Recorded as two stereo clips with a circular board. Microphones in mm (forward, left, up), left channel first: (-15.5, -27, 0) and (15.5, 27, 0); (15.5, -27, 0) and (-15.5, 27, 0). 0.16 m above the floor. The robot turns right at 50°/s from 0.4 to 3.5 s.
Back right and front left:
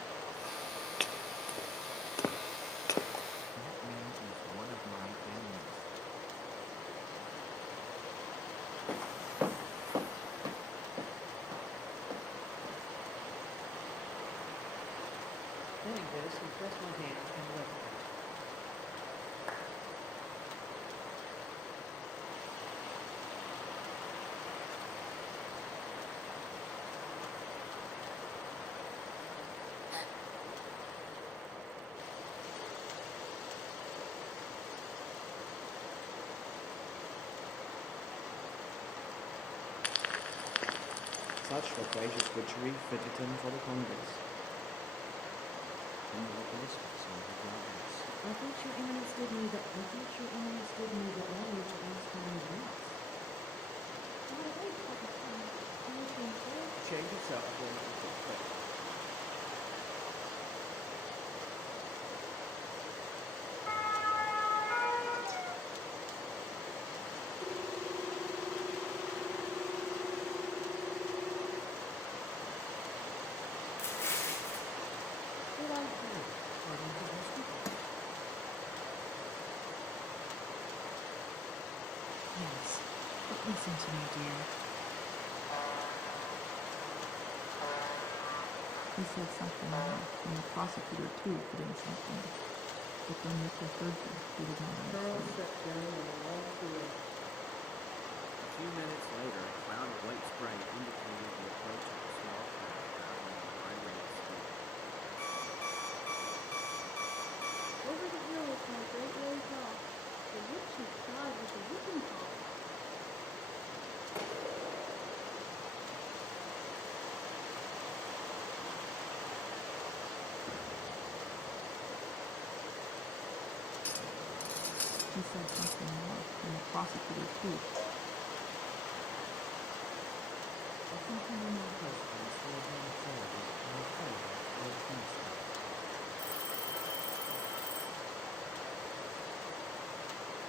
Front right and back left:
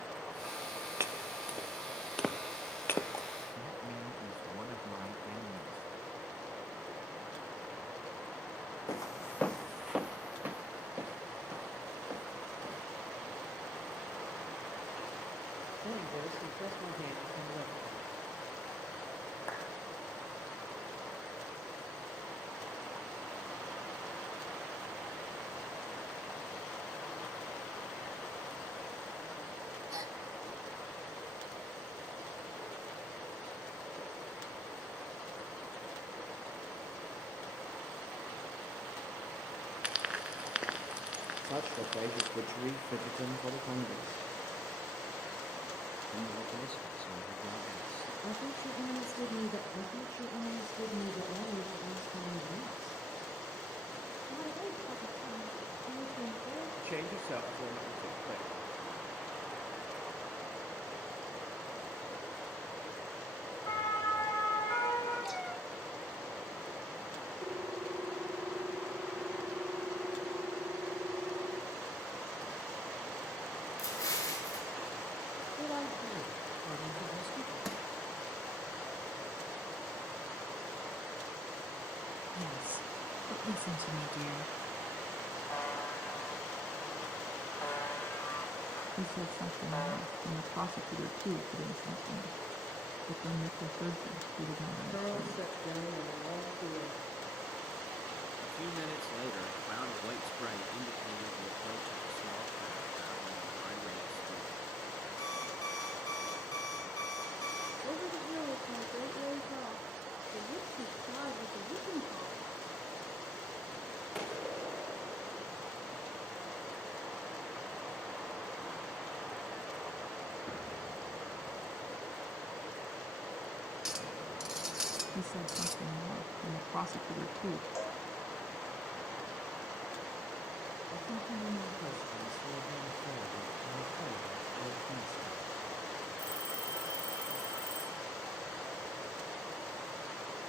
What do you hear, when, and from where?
1.0 s chopping: 155° left, 1.7 m; by 3.2 s 90° right, 1.7 m
3.5 s a man speaking: 115° left, 1.1 m
8.9 s footsteps: 55° right, 0.7 m; by 12.8 s 75° left, 4 m
15.8 s a man speaking: 155° left, 3.5 m
19.5 s a clap: 15° right, 4.5 m
29.9 s a gasp: 120° left, 1.3 m
39.8 s frying: 175° right, 1.4 m
41.4 s a man speaking: 155° left, 4 m
46.1 s a man speaking: 125° right, 3 m
48.2 s a woman speaking: 55° right, 2.5 m
49.7 s a woman speaking: 70° right, 4 m
54.3 s a woman speaking: 115° right, 7 m
56.8 s a man speaking: 65° left, 3.5 m
63.7 s a siren: 55° right, 8 m; by 65.2 s 50° right, 8.5 m
65.2 s a cat meowing: 30° left, 1.2 m
67.4 s a ringtone: 145° left, 2.5 m
73.8 s an explosion: 70° right, 4 m
75.6 s a man speaking: 150° right, 5.5 m
77.7 s crushing: 150° right, 3 m
82.3 s a woman speaking: 105° left, 1.4 m
85.5 s a buzzer: 110° right, 3 m
89.0 s a woman speaking: 150° left, 1.2 m
94.9 s a woman speaking: 75° right, 3.5 m
98.4 s a man speaking: 150° right, 1.6 m
105.2 s an alarm clock: 70° right, 6.5 m
107.8 s a woman speaking: 155° left, 2 m
114.2 s a gunshot: 35° left, 10 m
120.5 s an explosion: 10° left, 6.5 m
123.8 s a clink: 165° right, 0.9 m
125.2 s a woman speaking: 135° right, 1.1 m
127.8 s a cowbell: 100° right, 2.5 m
130.9 s a woman speaking: 70° right, 4 m
136.2 s a phone ringing: 90° left, 3.5 m